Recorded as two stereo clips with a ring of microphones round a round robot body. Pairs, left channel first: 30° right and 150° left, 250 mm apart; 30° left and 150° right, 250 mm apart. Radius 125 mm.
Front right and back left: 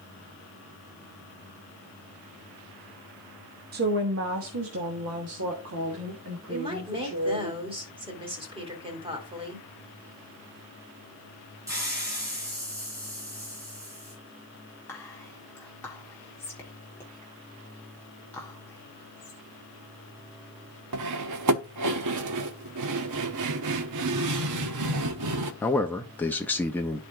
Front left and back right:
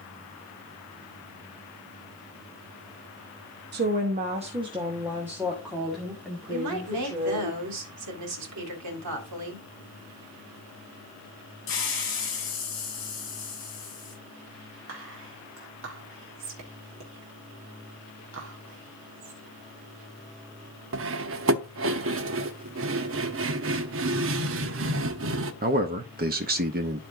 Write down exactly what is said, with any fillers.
So when Mass was done, Lancelot called him and prayed him for charity. We might make those, said Missus Peterkin thoughtfully. However, they succeeded in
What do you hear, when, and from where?
3.7 s a woman speaking: 175° right, 0.9 m; by 7.5 s 115° left, 2.5 m
6.5 s a woman speaking: 140° right, 2.5 m
11.7 s a hiss: 70° left, 4.5 m
14.9 s whispering: 110° right, 1.5 m
20.9 s cutlery clinking: 170° left, 0.7 m
25.6 s a man speaking: 110° right, 0.7 m